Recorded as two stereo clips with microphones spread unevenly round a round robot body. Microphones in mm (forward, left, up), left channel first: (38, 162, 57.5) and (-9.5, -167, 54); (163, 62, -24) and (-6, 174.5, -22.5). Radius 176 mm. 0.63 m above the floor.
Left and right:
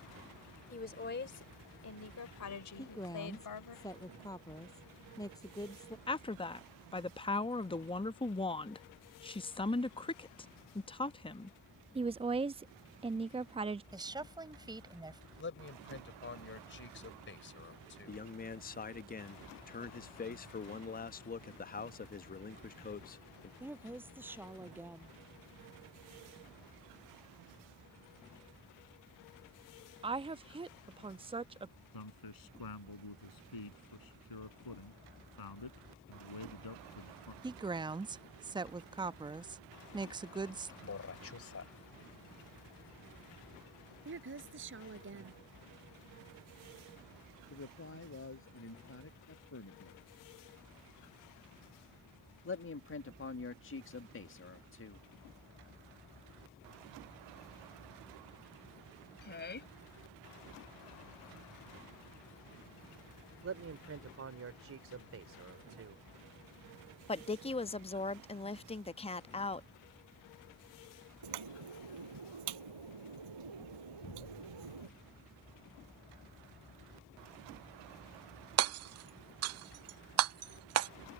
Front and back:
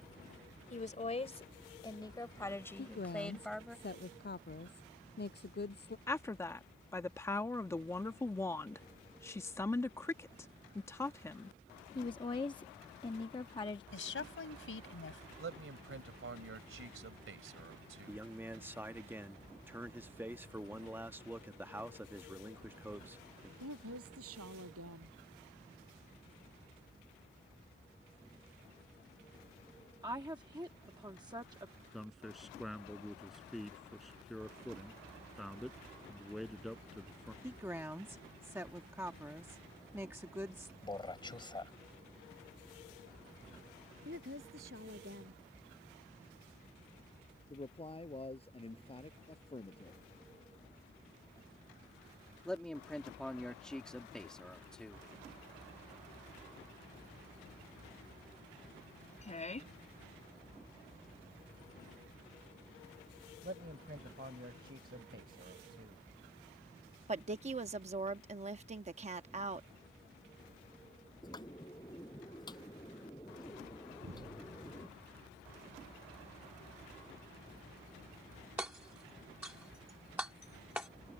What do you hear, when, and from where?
0.7 s a woman speaking: 15° left; by 3.8 s 55° left
2.8 s a woman speaking: straight ahead
6.1 s a woman speaking: 25° left
11.9 s a woman speaking: 55° right
13.9 s a woman speaking: 20° right
15.4 s a man speaking: 140° left
18.1 s a man speaking: 80° left
23.6 s a woman speaking: straight behind
30.0 s a woman speaking: 155° right
31.9 s a man speaking: 55° left
37.4 s a woman speaking: 150° right
40.8 s a man speaking: 35° left
44.0 s a woman speaking: 155° right
47.5 s a man speaking: 30° left
52.5 s a man speaking: 50° left
59.2 s a woman speaking: 20° left
63.4 s a man speaking: 150° right
67.1 s a woman speaking: 140° left
71.2 s a pop: 115° right
73.9 s an explosion: 135° left
78.6 s hammering: 130° right